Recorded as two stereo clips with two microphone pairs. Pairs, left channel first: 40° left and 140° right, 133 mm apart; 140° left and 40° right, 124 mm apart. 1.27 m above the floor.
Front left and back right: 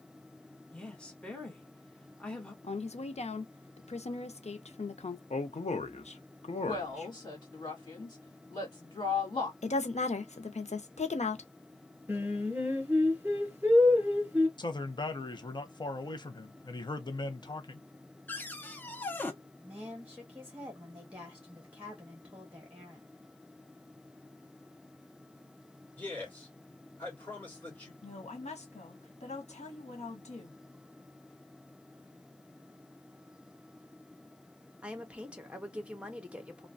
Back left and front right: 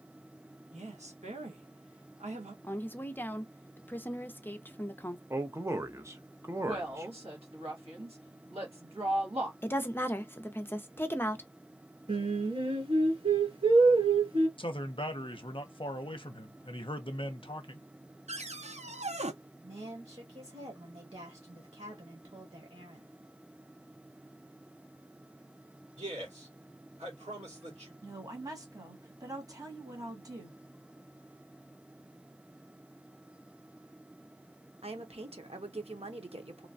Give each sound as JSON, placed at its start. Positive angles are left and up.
{"t": 0.7, "sound": "a woman speaking", "azimuth_deg": -40, "distance_m": 1.2}
{"t": 2.6, "sound": "a woman speaking", "azimuth_deg": 65, "distance_m": 0.5}
{"t": 5.3, "sound": "a man speaking", "azimuth_deg": 20, "distance_m": 0.6}
{"t": 6.6, "sound": "a woman speaking", "azimuth_deg": -10, "distance_m": 1.8}
{"t": 9.6, "sound": "a woman speaking", "azimuth_deg": 65, "distance_m": 0.6}
{"t": 12.1, "sound": "singing", "azimuth_deg": -65, "distance_m": 2.5}
{"t": 14.6, "sound": "a man speaking", "azimuth_deg": 95, "distance_m": 0.6}
{"t": 18.3, "sound": "a cupboard door", "azimuth_deg": -35, "distance_m": 0.5}
{"t": 19.6, "sound": "a woman speaking", "azimuth_deg": -60, "distance_m": 1.2}
{"t": 25.9, "sound": "a man speaking", "azimuth_deg": -35, "distance_m": 2.0}
{"t": 28.0, "sound": "a woman speaking", "azimuth_deg": 15, "distance_m": 1.3}
{"t": 34.8, "sound": "a woman speaking", "azimuth_deg": -60, "distance_m": 0.8}